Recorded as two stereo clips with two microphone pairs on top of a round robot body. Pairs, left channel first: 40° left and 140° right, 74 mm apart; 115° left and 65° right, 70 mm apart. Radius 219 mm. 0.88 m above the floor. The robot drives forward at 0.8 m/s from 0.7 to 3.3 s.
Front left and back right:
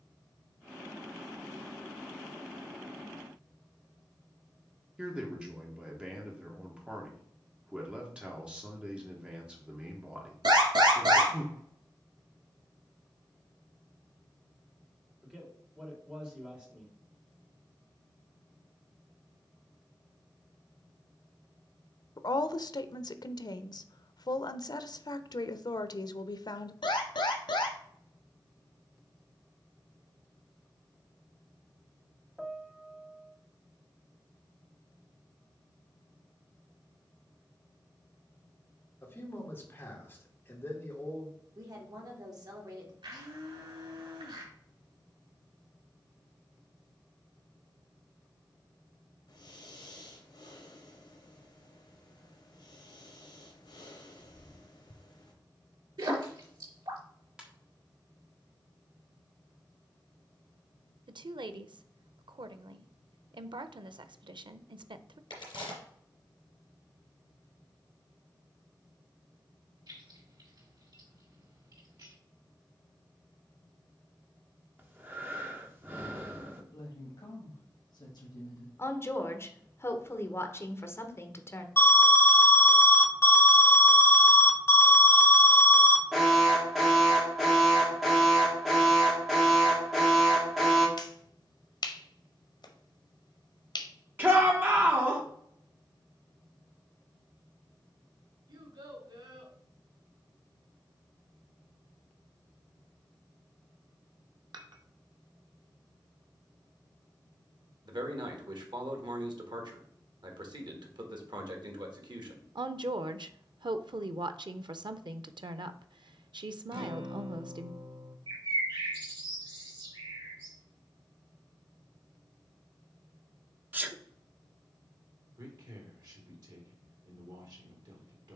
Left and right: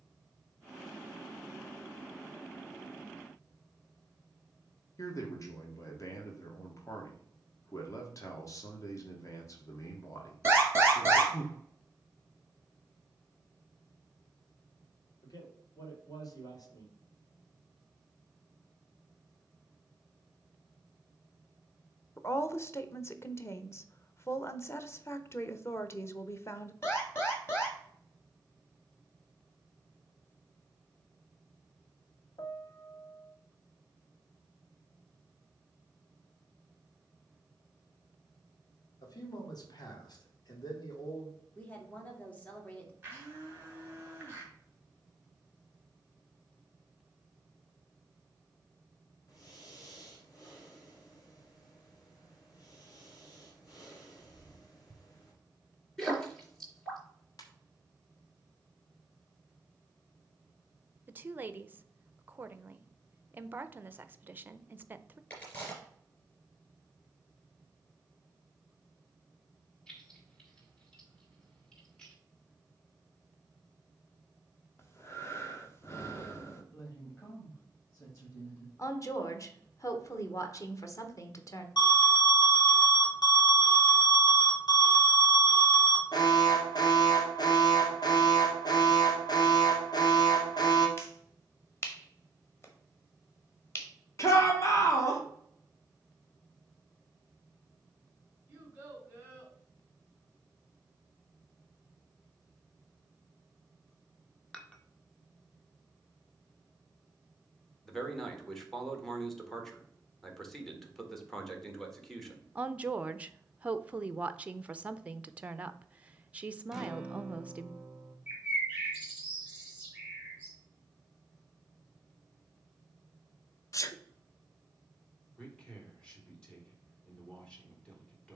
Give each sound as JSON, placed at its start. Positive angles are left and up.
{"t": 5.0, "sound": "a man speaking", "azimuth_deg": 140, "distance_m": 1.5}
{"t": 10.4, "sound": "an alarm", "azimuth_deg": -130, "distance_m": 3.5}
{"t": 15.2, "sound": "a man speaking", "azimuth_deg": 140, "distance_m": 2.5}
{"t": 22.2, "sound": "a woman speaking", "azimuth_deg": 65, "distance_m": 0.7}
{"t": 26.8, "sound": "an alarm", "azimuth_deg": 55, "distance_m": 1.3}
{"t": 32.4, "sound": "a piano", "azimuth_deg": 130, "distance_m": 0.6}
{"t": 39.0, "sound": "a man speaking", "azimuth_deg": 100, "distance_m": 2.5}
{"t": 41.5, "sound": "a woman speaking", "azimuth_deg": 180, "distance_m": 1.9}
{"t": 43.0, "sound": "a blender", "azimuth_deg": -130, "distance_m": 3.0}
{"t": 49.3, "sound": "breathing", "azimuth_deg": 70, "distance_m": 2.0}
{"t": 56.0, "sound": "a splash", "azimuth_deg": -160, "distance_m": 3.5}
{"t": 57.4, "sound": "a ringtone", "azimuth_deg": 140, "distance_m": 1.7}
{"t": 61.1, "sound": "a woman speaking", "azimuth_deg": -135, "distance_m": 0.6}
{"t": 65.3, "sound": "a crack", "azimuth_deg": 50, "distance_m": 3.0}
{"t": 69.9, "sound": "keys jangling", "azimuth_deg": -165, "distance_m": 4.0}
{"t": 74.8, "sound": "breathing", "azimuth_deg": 155, "distance_m": 1.5}
{"t": 76.7, "sound": "a woman speaking", "azimuth_deg": 65, "distance_m": 2.0}
{"t": 78.8, "sound": "a woman speaking", "azimuth_deg": 90, "distance_m": 1.3}
{"t": 81.8, "sound": "an alarm", "azimuth_deg": 100, "distance_m": 1.4}
{"t": 86.1, "sound": "an alarm", "azimuth_deg": 135, "distance_m": 1.8}
{"t": 91.0, "sound": "a finger snap", "azimuth_deg": 60, "distance_m": 1.2}
{"t": 94.2, "sound": "a shout", "azimuth_deg": 155, "distance_m": 1.8}
{"t": 98.5, "sound": "a child speaking", "azimuth_deg": -135, "distance_m": 3.0}
{"t": 104.5, "sound": "dishes clattering", "azimuth_deg": -170, "distance_m": 0.9}
{"t": 107.8, "sound": "a man speaking", "azimuth_deg": -165, "distance_m": 1.6}
{"t": 112.5, "sound": "a woman speaking", "azimuth_deg": -145, "distance_m": 0.6}
{"t": 116.7, "sound": "a guitar", "azimuth_deg": -155, "distance_m": 0.9}
{"t": 118.3, "sound": "a bird", "azimuth_deg": -135, "distance_m": 1.9}
{"t": 123.7, "sound": "a sneeze", "azimuth_deg": 155, "distance_m": 0.9}
{"t": 125.4, "sound": "a man speaking", "azimuth_deg": -170, "distance_m": 3.0}